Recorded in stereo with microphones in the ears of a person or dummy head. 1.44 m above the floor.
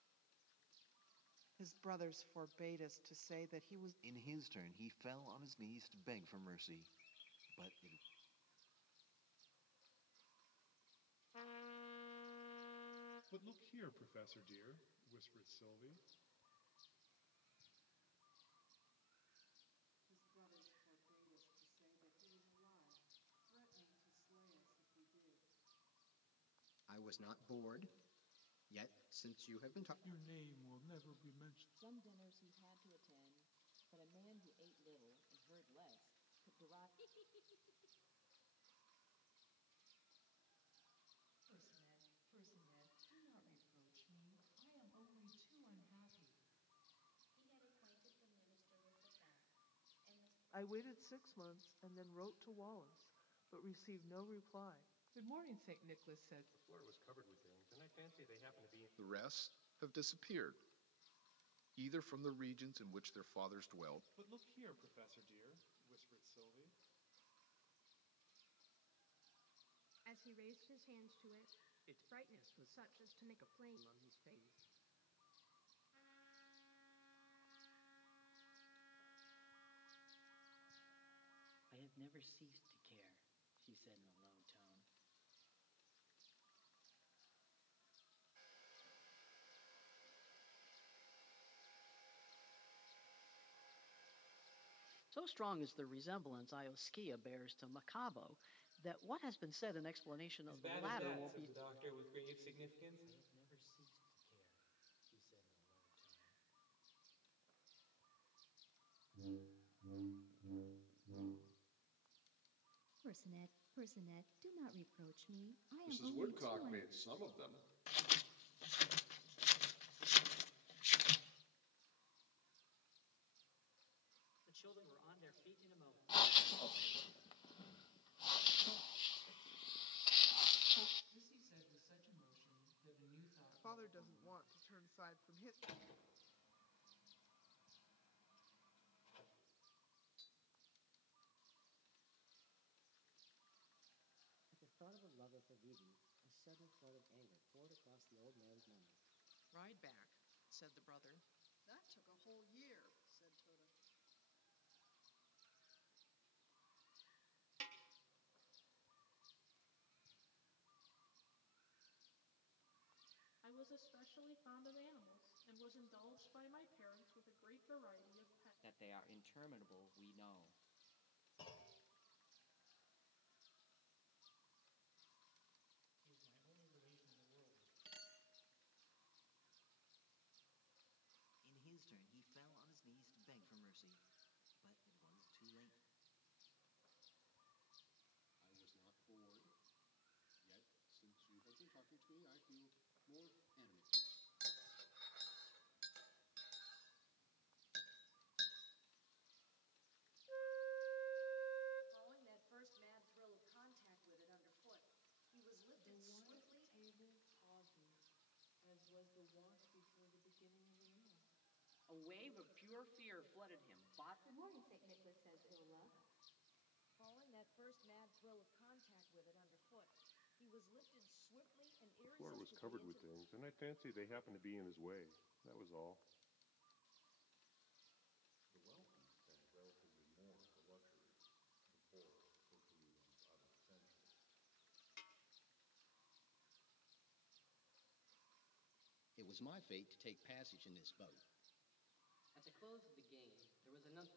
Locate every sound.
1.6 s a woman speaking: 35° right (ahead or behind), 0.7 m
4.0 s a man speaking: 20° right (ahead or behind), 0.7 m
7.0 s a bird: 70° left (ahead or behind), 4.5 m
11.3 s a trumpet: 40° left (ahead or behind), 1.2 m
13.3 s a man speaking: 50° left (ahead or behind), 1.4 m
20.1 s a woman speaking: 60° right (ahead or behind), 3 m
26.9 s a man speaking: 90° left, 1.4 m
30.0 s a man speaking: 30° left (ahead or behind), 1.9 m
31.8 s a woman speaking: 20° right (ahead or behind), 1.7 m
37.0 s a giggle: 85° left, 3.5 m
41.5 s a woman speaking: 75° right (ahead or behind), 6.5 m
47.4 s a woman speaking: 65° right (ahead or behind), 7.5 m
50.5 s a woman speaking: 20° left (ahead or behind), 1.0 m
55.1 s a woman speaking: 45° right (ahead or behind), 1.0 m
56.5 s a man speaking: 25° left (ahead or behind), 5 m
59.0 s a man speaking: 65° right (ahead or behind), 0.6 m
64.2 s a man speaking: 25° right (ahead or behind), 2 m
70.0 s a woman speaking: 50° right (ahead or behind), 0.9 m
75.9 s a trumpet: 85° right, 8.5 m
81.7 s a man speaking: 15° right (ahead or behind), 1.9 m
88.3 s a hair dryer: 45° right (ahead or behind), 4 m
95.1 s a man speaking: 10° left (ahead or behind), 0.6 m
100.5 s a man speaking: 25° right (ahead or behind), 6 m
103.0 s a man speaking: 30° left (ahead or behind), 4.5 m
109.1 s a whoosh: 70° right (ahead or behind), 0.7 m
113.0 s a woman speaking: 55° right (ahead or behind), 0.8 m
115.9 s a man speaking: 45° right (ahead or behind), 3.5 m
117.9 s scissors: 35° left (ahead or behind), 0.9 m
124.5 s a man speaking: 75° left (ahead or behind), 4.5 m
126.1 s breathing: 25° left (ahead or behind), 1.0 m
131.1 s a woman speaking: 85° right, 9 m
133.6 s a woman speaking: 10° left (ahead or behind), 0.8 m
135.6 s a door slam: 40° left (ahead or behind), 4.5 m
140.2 s tapping: 50° right (ahead or behind), 1.6 m
144.5 s a man speaking: 30° right (ahead or behind), 1.1 m
149.5 s a woman speaking: 55° left (ahead or behind), 1.0 m
151.7 s a woman speaking: 50° left (ahead or behind), 2 m
157.6 s a snare drum: 40° right (ahead or behind), 3.5 m
163.4 s a woman speaking: 75° left (ahead or behind), 2.5 m
168.6 s a man speaking: 40° left (ahead or behind), 1.2 m
171.4 s a clunk: 30° left (ahead or behind), 4.5 m
176.0 s a man speaking: 65° right (ahead or behind), 8 m
177.8 s a clink: 35° right (ahead or behind), 4.5 m
181.4 s a man speaking: 85° left, 2 m
188.4 s a man speaking: 20° left (ahead or behind), 2.5 m
193.9 s tapping: 60° right (ahead or behind), 2.5 m
200.3 s a flute: centre (ahead or behind), 3 m
201.9 s a woman speaking: 65° right (ahead or behind), 3.5 m
205.8 s a woman speaking: 50° left (ahead or behind), 4 m
211.9 s a woman speaking: 5° right (ahead or behind), 3 m
214.2 s a woman speaking: 30° right (ahead or behind), 3.5 m
217.0 s a woman speaking: 40° left (ahead or behind), 1.8 m
222.0 s a man speaking: 10° left (ahead or behind), 0.7 m
228.5 s a man speaking: 25° right (ahead or behind), 5 m
235.0 s a snare drum: 55° left (ahead or behind), 2 m
239.2 s a man speaking: 35° left (ahead or behind), 0.8 m
242.3 s a man speaking: 5° left (ahead or behind), 4 m